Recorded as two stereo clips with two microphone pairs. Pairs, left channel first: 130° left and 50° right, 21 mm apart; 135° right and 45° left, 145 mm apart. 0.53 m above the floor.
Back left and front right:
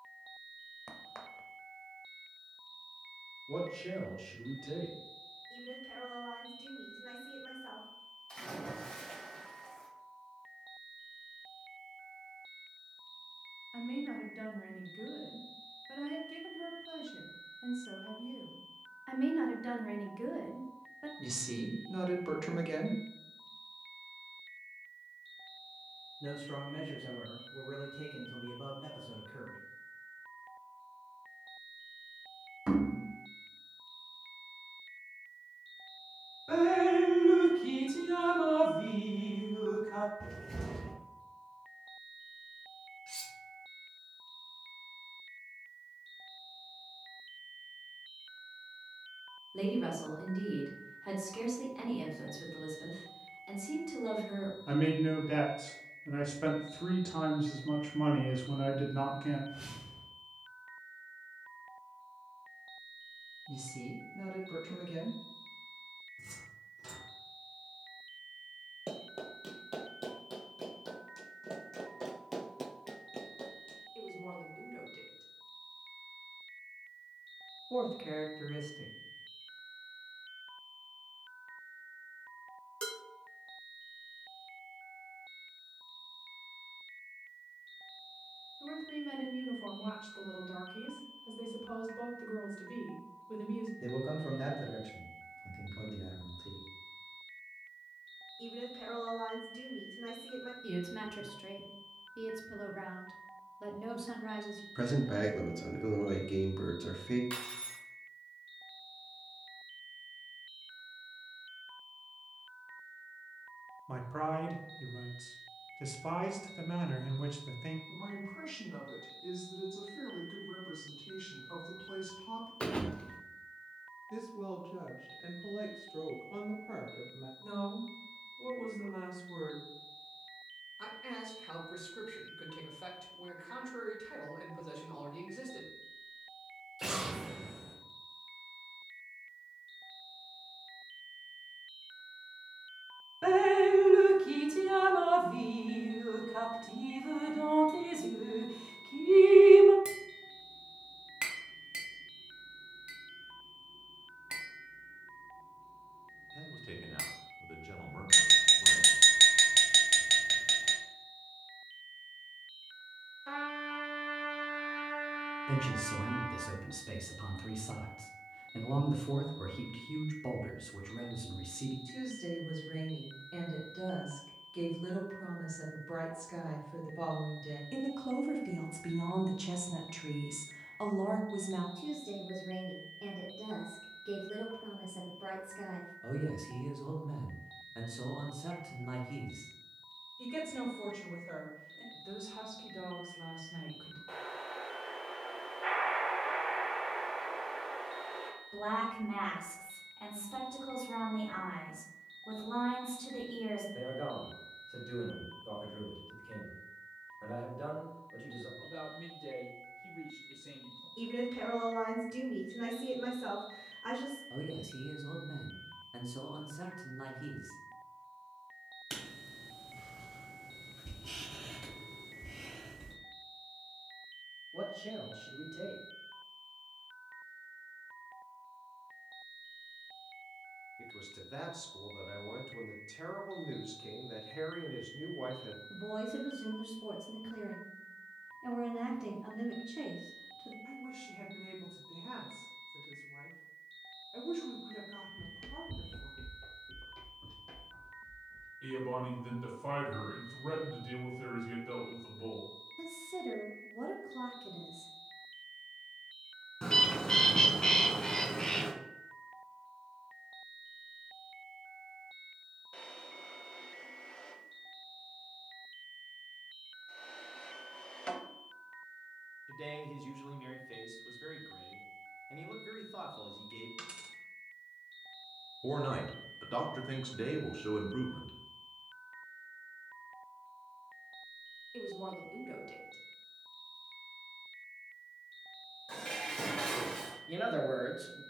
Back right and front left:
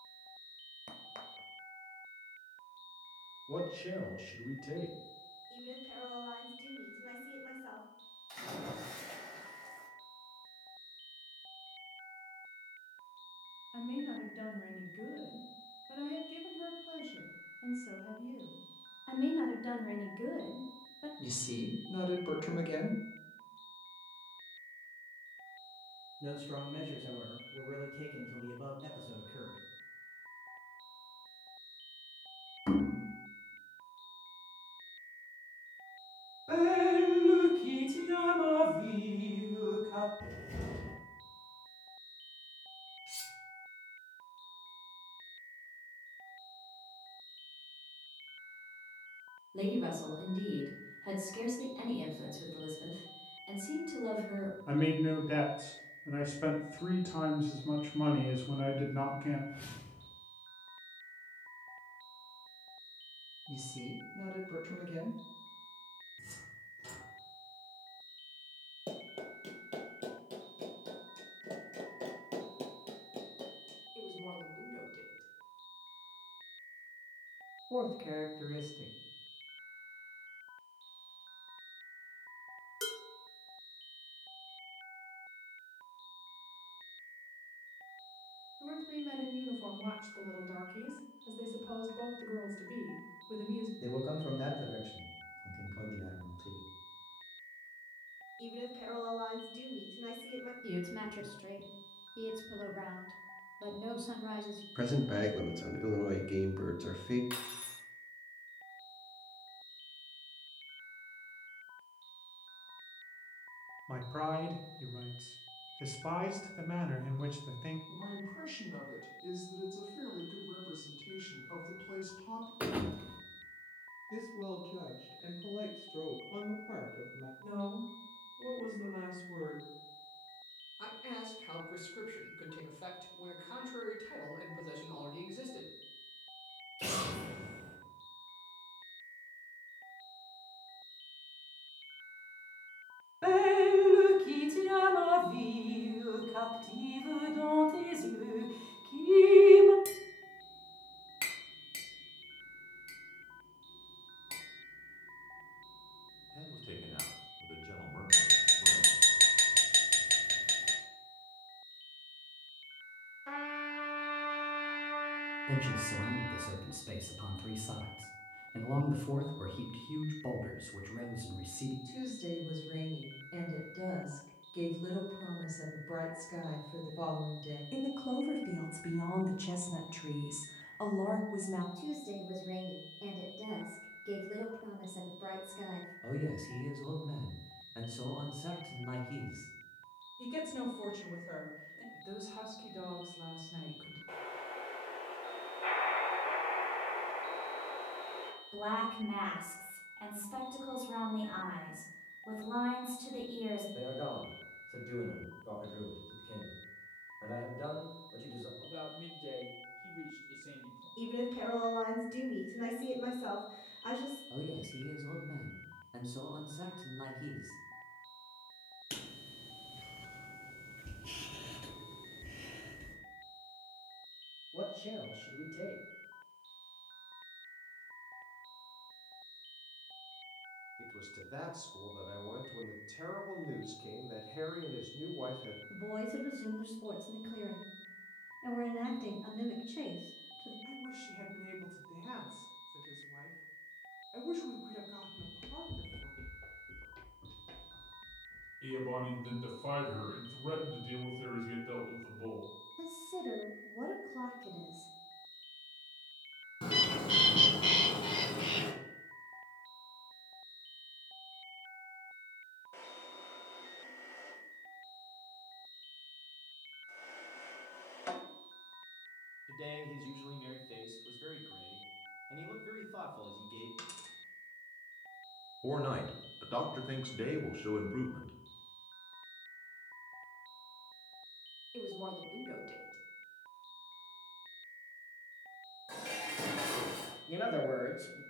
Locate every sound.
0.9 s a crack: 75° left, 0.6 m
3.5 s a man speaking: 125° left, 1.1 m
5.5 s a woman speaking: 85° left, 1.8 m
8.3 s a splash: 135° left, 1.8 m
13.7 s a woman speaking: 155° right, 1.0 m
19.1 s a woman speaking: 115° right, 0.8 m
21.2 s a woman speaking: 110° right, 0.8 m
26.2 s a man speaking: 55° left, 1.0 m
32.7 s knocking: 70° right, 1.7 m
36.5 s dripping: 95° left, 1.5 m
40.2 s a cupboard door: 165° right, 1.9 m
43.1 s cutlery clinking: straight behind, 0.9 m
49.5 s a woman speaking: 5° left, 1.6 m
54.7 s a man speaking: 165° left, 0.7 m
59.5 s a whoosh: 65° right, 0.8 m
63.5 s a woman speaking: 10° left, 1.9 m
66.2 s a cupboard door: 20° left, 1.8 m
68.9 s running footsteps: 5° right, 0.9 m; by 72.5 s 70° left, 2 m
71.5 s running footsteps: 5° right, 1.0 m; by 73.8 s 110° left, 1.1 m
74.0 s a woman speaking: 90° right, 1.2 m
77.7 s a man speaking: 70° left, 0.7 m
82.8 s dishes clattering: 135° left, 1.2 m
88.6 s a woman speaking: 115° left, 1.4 m
93.8 s a man speaking: straight behind, 1.2 m
98.4 s a woman speaking: 75° left, 1.6 m
100.6 s a woman speaking: 5° left, 0.8 m
104.8 s a man speaking: 120° left, 0.7 m
107.3 s cutlery clinking: 125° left, 1.0 m
113.9 s a man speaking: 25° right, 0.6 m
117.9 s a woman speaking: straight behind, 2 m
122.6 s a thud: 125° left, 0.5 m
124.1 s a woman speaking: 125° right, 1.1 m
127.4 s a woman speaking: 50° left, 1.4 m
130.8 s a man speaking: 175° left, 1.4 m
136.8 s an explosion: 15° left, 0.9 m
143.2 s dripping: 35° right, 0.6 m
149.8 s tapping: 90° right, 0.9 m
156.3 s a man speaking: 175° right, 0.8 m
158.1 s tapping: 55° left, 0.7 m
163.3 s a trumpet: 50° right, 0.8 m
165.5 s a man speaking: 115° left, 0.8 m
171.8 s a woman speaking: 175° left, 1.6 m
177.7 s a woman speaking: 85° right, 0.9 m
181.8 s a woman speaking: 15° right, 0.9 m
186.0 s a man speaking: 60° right, 1.1 m
190.2 s a woman speaking: 165° left, 1.8 m
191.9 s a woman speaking: 35° right, 1.6 m
194.1 s an explosion: 175° right, 1.9 m
198.5 s a woman speaking: 120° left, 1.5 m
203.7 s a man speaking: 75° right, 1.7 m
208.6 s a man speaking: 70° left, 1.6 m
211.0 s a woman speaking: 115° right, 1.5 m
214.3 s a man speaking: 5° left, 0.9 m
218.9 s writing: 140° right, 1.3 m
224.5 s a man speaking: 120° right, 1.0 m
230.8 s a man speaking: 65° left, 0.8 m
235.7 s a woman speaking: 65° right, 0.8 m
240.7 s a woman speaking: 135° left, 1.0 m
245.2 s running footsteps: 120° left, 0.5 m; by 248.5 s 95° left, 2 m
248.6 s a man speaking: 20° left, 2 m
252.8 s a woman speaking: 20° left, 0.7 m
256.6 s a bird: 175° left, 0.8 m
262.7 s a drawer: 150° left, 0.6 m
269.5 s a man speaking: 35° left, 0.9 m
273.8 s a dropped coin: 65° right, 0.7 m
275.6 s a man speaking: 120° left, 0.8 m
281.7 s a woman speaking: 120° left, 0.7 m
285.9 s dishes clattering: 120° left, 1.7 m
287.3 s a man speaking: 140° right, 0.7 m